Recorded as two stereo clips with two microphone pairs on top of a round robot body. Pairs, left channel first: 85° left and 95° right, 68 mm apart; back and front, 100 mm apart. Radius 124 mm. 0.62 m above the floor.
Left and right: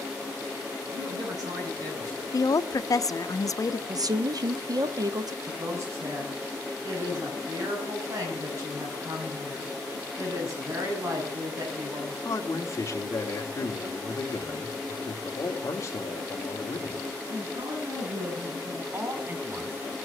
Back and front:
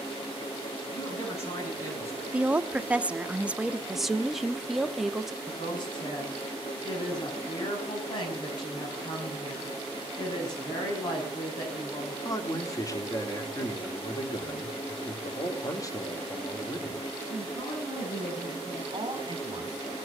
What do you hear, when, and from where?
0.9 s a man speaking: 120° right, 7 m; by 2.2 s 125° right, 8 m
2.3 s a woman speaking: 75° left, 0.9 m
3.9 s a woman speaking: 90° right, 1.1 m
5.5 s a woman speaking: 140° right, 6 m
12.2 s a man speaking: 130° left, 2 m
17.3 s a woman speaking: 130° right, 9 m
18.9 s a man speaking: 45° right, 3 m